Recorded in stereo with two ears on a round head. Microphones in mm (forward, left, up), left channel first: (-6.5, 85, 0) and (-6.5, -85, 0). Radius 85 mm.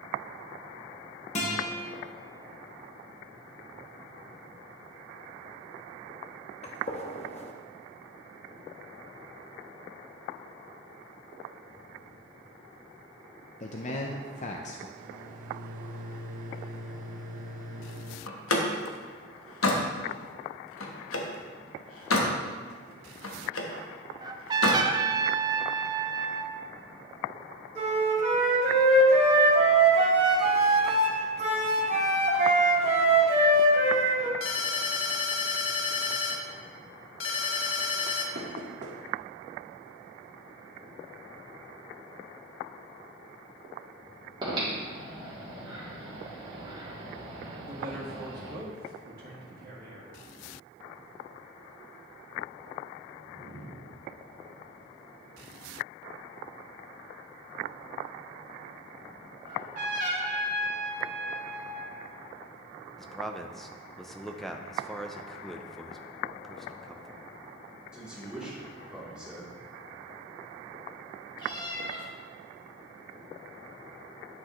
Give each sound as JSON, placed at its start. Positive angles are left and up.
{"t": 1.4, "sound": "a guitar", "side_deg": 35, "distance_m": 1.7}
{"t": 6.6, "sound": "a gunshot", "side_deg": 35, "distance_m": 0.7}
{"t": 13.6, "sound": "a man speaking", "side_deg": 40, "distance_m": 0.6}
{"t": 15.0, "sound": "a microwave", "side_deg": -45, "distance_m": 1.1}
{"t": 18.3, "sound": "a door slam", "side_deg": 75, "distance_m": 1.1}
{"t": 24.2, "sound": "a trumpet", "side_deg": -20, "distance_m": 0.6}
{"t": 27.8, "sound": "a flute", "side_deg": -40, "distance_m": 1.9}
{"t": 34.4, "sound": "a ringtone", "side_deg": 80, "distance_m": 1.2}
{"t": 38.4, "sound": "knocking", "side_deg": -65, "distance_m": 1.9}
{"t": 44.4, "sound": "breathing", "side_deg": -25, "distance_m": 3.0}
{"t": 47.6, "sound": "a woman speaking", "side_deg": -50, "distance_m": 1.7}
{"t": 53.2, "sound": "a whoosh", "side_deg": -60, "distance_m": 2.5}
{"t": 59.5, "sound": "a trumpet", "side_deg": -40, "distance_m": 2.5}
{"t": 63.0, "sound": "a man speaking", "side_deg": 0, "distance_m": 0.6}
{"t": 67.9, "sound": "a man speaking", "side_deg": -5, "distance_m": 3.0}
{"t": 71.4, "sound": "a cat meowing", "side_deg": 25, "distance_m": 1.6}